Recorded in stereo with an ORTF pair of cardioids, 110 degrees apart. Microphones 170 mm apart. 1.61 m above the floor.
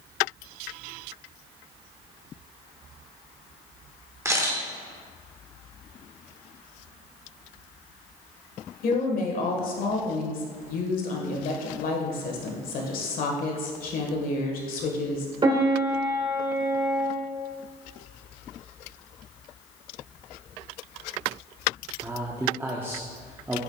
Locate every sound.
4.2 s a camera shutter: 15° right, 1.5 m
8.8 s a woman speaking: 55° left, 1.5 m
15.4 s a piano: 30° right, 1.6 m
22.0 s a man speaking: 15° right, 0.6 m